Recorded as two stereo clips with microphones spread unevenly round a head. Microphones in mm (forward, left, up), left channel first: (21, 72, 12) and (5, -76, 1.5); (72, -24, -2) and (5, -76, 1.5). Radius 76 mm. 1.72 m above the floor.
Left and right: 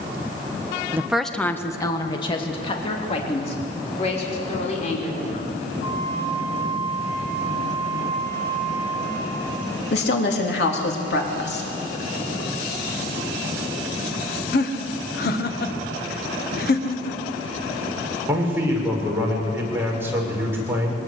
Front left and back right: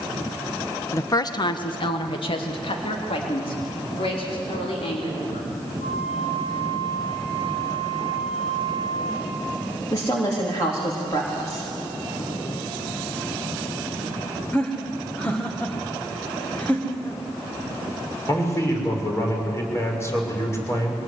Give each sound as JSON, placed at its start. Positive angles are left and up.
{"t": 0.9, "sound": "a woman speaking", "azimuth_deg": -20, "distance_m": 1.2}
{"t": 5.8, "sound": "a flute", "azimuth_deg": 60, "distance_m": 10.0}
{"t": 9.9, "sound": "a woman speaking", "azimuth_deg": 110, "distance_m": 4.0}
{"t": 14.5, "sound": "laughter", "azimuth_deg": 120, "distance_m": 1.9}
{"t": 18.3, "sound": "a man speaking", "azimuth_deg": -20, "distance_m": 6.5}